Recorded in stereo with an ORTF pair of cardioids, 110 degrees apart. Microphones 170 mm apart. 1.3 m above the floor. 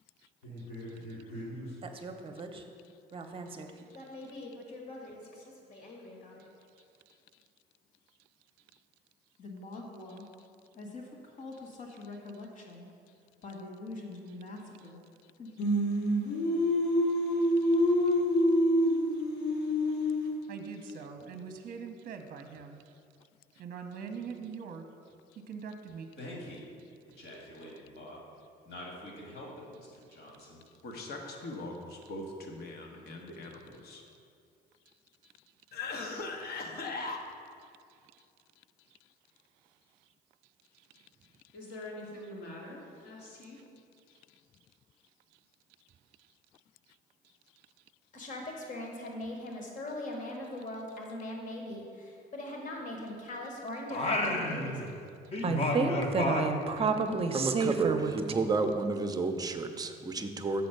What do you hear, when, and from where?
0.4 s a man speaking: 70° left, 3 m
1.8 s a woman speaking: 30° right, 0.8 m
3.9 s a woman speaking: 65° left, 1.9 m
9.4 s a woman speaking: 45° left, 1.5 m
15.6 s singing: 65° left, 1.5 m
20.5 s a woman speaking: 55° right, 0.7 m
26.2 s a man speaking: 65° left, 2.5 m
30.8 s a man speaking: 65° left, 1.1 m
35.7 s a cough: 65° left, 1.0 m
41.5 s a woman speaking: 65° left, 3 m
48.1 s a woman speaking: 50° left, 1.4 m
53.9 s singing: 35° left, 0.8 m
55.4 s a woman speaking: 30° right, 0.7 m
57.3 s a man speaking: 20° right, 0.6 m